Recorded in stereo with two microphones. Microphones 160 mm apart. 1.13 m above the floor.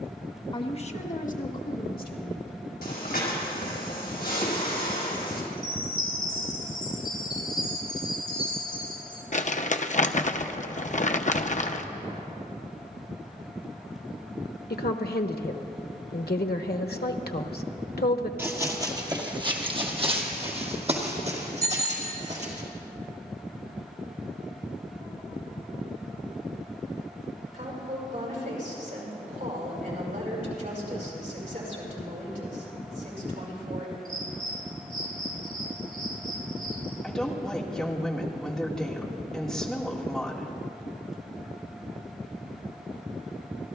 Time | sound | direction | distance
0.5 | a woman speaking | 25° left (ahead or behind) | 0.7 m
2.8 | breathing | 75° left (ahead or behind) | 4.5 m
5.5 | a chime | 25° left (ahead or behind) | 4.5 m
9.3 | crumpling | 50° left (ahead or behind) | 0.5 m
14.7 | a woman speaking | 75° left (ahead or behind) | 0.9 m
18.4 | running footsteps | 15° right (ahead or behind) | 1.3 m
21.6 | a bicycle bell | 85° right | 2 m
27.5 | a woman speaking | 65° right (ahead or behind) | 4.5 m
34.0 | a bird | 30° left (ahead or behind) | 6 m
37.0 | a woman speaking | 5° left (ahead or behind) | 1.7 m